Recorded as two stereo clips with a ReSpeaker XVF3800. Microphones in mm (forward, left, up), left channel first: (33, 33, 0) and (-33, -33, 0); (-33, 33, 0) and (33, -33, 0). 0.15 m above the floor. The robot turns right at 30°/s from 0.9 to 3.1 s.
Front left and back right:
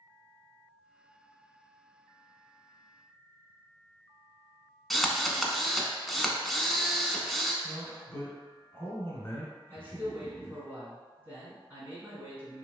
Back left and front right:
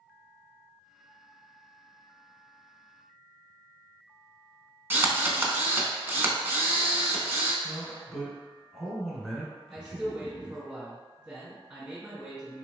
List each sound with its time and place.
4.9 s a drill: 40° right, 0.6 m
7.6 s a man speaking: 55° left, 1.2 m
9.7 s a man speaking: 110° right, 1.9 m